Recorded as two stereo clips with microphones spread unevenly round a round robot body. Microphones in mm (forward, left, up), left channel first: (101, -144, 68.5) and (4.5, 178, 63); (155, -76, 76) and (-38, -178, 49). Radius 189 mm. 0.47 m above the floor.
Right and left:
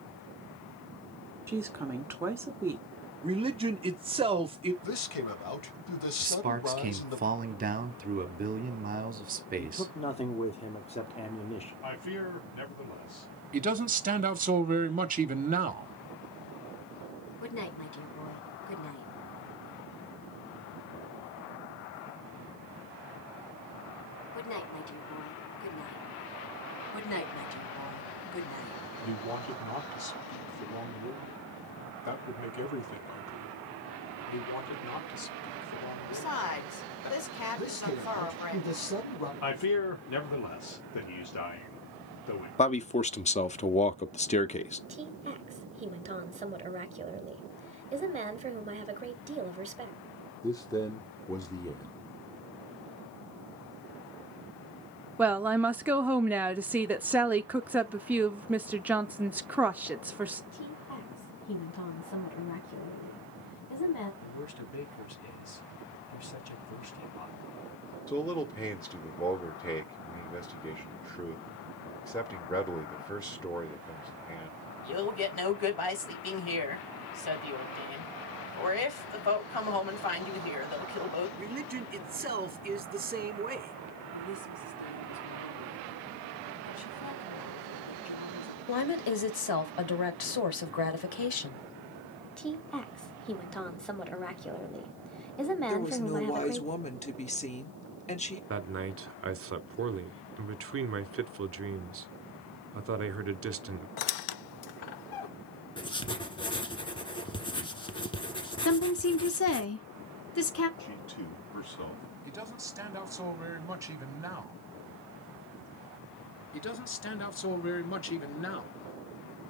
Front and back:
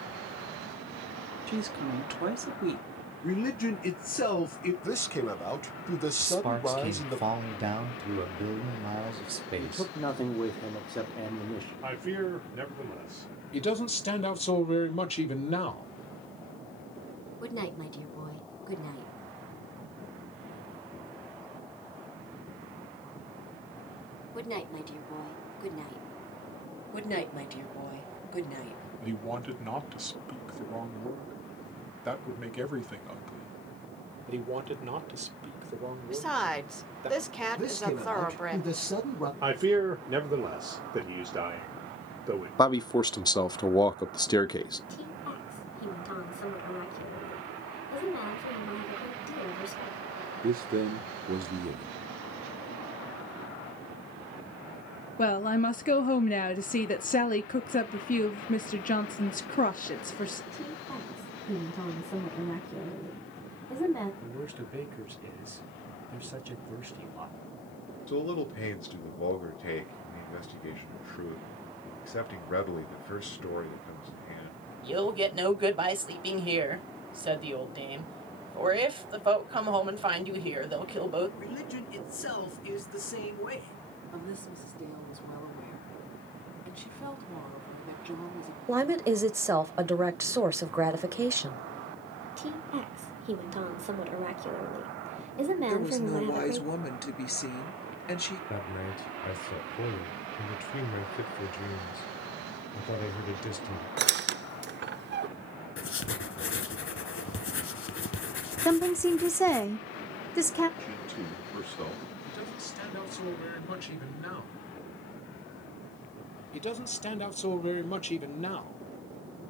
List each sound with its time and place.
1.5 s a woman speaking: 175° right, 1.6 m
3.2 s a man speaking: 45° left, 1.1 m
4.8 s a man speaking: 55° right, 2 m
6.2 s a man speaking: 160° left, 1.0 m
9.6 s a man speaking: 30° right, 1.3 m
11.8 s a man speaking: 75° right, 3.5 m
13.5 s a man speaking: 75° left, 1.1 m
17.4 s a woman speaking: 45° right, 4.5 m
24.3 s a woman speaking: 40° right, 5 m
26.9 s a woman speaking: 25° right, 3 m
29.0 s a man speaking: 65° right, 4 m
34.3 s a man speaking: 100° right, 2 m
36.1 s a woman speaking: 65° right, 2 m
37.6 s a man speaking: 55° right, 4 m
39.4 s a man speaking: 90° right, 1.8 m
42.6 s a man speaking: 35° right, 0.7 m
44.9 s a woman speaking: 40° left, 2.5 m
50.4 s a man speaking: 150° right, 1.0 m
55.2 s a woman speaking: 30° left, 0.7 m
60.5 s a woman speaking: 50° right, 3.5 m
64.2 s a man speaking: 75° right, 4.5 m
68.1 s a man speaking: 5° left, 1.7 m
74.8 s a man speaking: 85° right, 3 m
81.4 s a man speaking: 50° left, 1.6 m
84.1 s a woman speaking: 55° right, 5.5 m
88.7 s a woman speaking: 75° right, 2 m
92.4 s a woman speaking: 160° right, 1.6 m
95.7 s a woman speaking: 5° right, 1.8 m
98.5 s a man speaking: 75° left, 1.1 m
104.0 s a squeak: 100° right, 0.5 m
105.8 s writing: 5° left, 1.1 m
108.7 s a woman speaking: 55° right, 1.1 m
110.8 s a man speaking: 55° right, 5 m
112.2 s a man speaking: 25° left, 2.5 m
116.5 s a man speaking: 30° right, 1.5 m